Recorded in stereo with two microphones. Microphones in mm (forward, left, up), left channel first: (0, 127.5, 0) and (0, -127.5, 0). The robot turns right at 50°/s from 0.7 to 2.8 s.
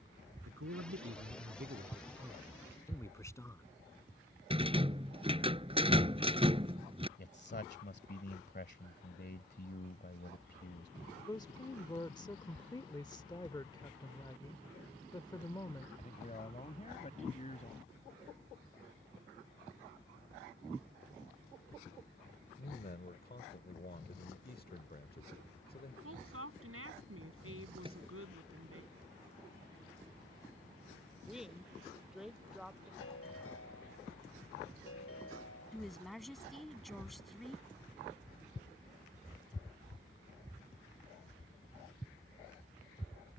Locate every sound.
0.5 s a man speaking: 95° right; by 3.7 s 10° left
4.5 s a rattle: 25° right (ahead or behind)
7.2 s a man speaking: 45° left (ahead or behind)
11.2 s a woman speaking: 15° left (ahead or behind)
16.0 s a man speaking: 30° left (ahead or behind)
22.6 s a man speaking: 40° left (ahead or behind)
26.0 s a woman speaking: 70° right (ahead or behind)
27.8 s a microwave: 20° right (ahead or behind)
31.3 s a woman speaking: centre (ahead or behind)
33.0 s a ringtone: 70° left (ahead or behind)
35.7 s a woman speaking: centre (ahead or behind)